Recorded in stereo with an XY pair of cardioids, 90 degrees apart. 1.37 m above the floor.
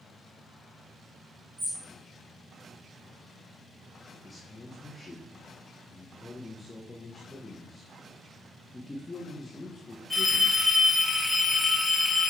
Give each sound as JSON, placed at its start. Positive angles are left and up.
{"t": 1.6, "sound": "a bird", "azimuth_deg": -20, "distance_m": 2.0}
{"t": 4.2, "sound": "a man speaking", "azimuth_deg": 20, "distance_m": 0.8}
{"t": 10.1, "sound": "a phone ringing", "azimuth_deg": 15, "distance_m": 1.0}